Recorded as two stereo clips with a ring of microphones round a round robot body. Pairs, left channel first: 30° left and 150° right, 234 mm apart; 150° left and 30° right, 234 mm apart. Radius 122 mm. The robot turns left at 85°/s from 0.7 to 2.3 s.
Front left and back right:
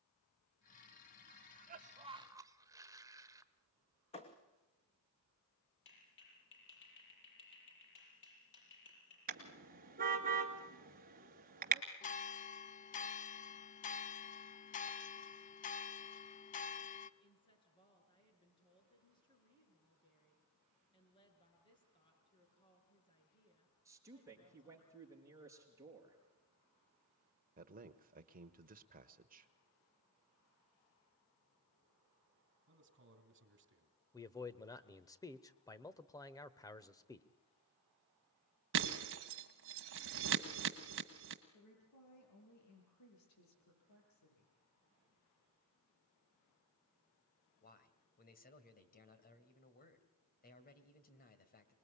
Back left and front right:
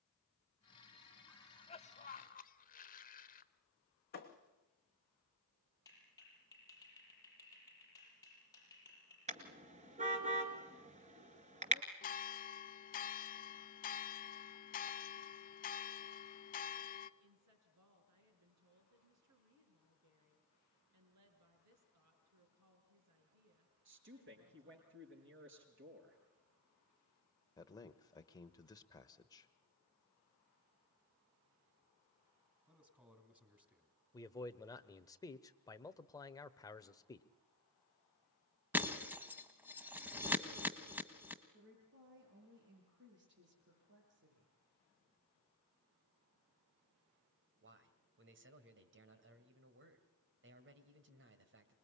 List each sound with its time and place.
1.3 s a cough: 130° right, 1.3 m; by 3.5 s 145° left, 1.3 m
4.1 s a thud: 95° left, 2.5 m
5.8 s a clap: 75° left, 7.5 m
9.3 s a car horn: 95° right, 2 m
12.0 s a bell: 90° left, 0.6 m
17.2 s a woman speaking: 40° right, 6 m
23.9 s a man speaking: 70° right, 5 m
27.6 s a man speaking: 145° right, 1.0 m
32.7 s a man speaking: 115° right, 3 m
34.1 s a man speaking: 90° left, 0.9 m
38.7 s breaking glass: 110° right, 1.3 m
41.5 s a woman speaking: 15° left, 8.5 m
47.6 s a man speaking: 10° right, 2.5 m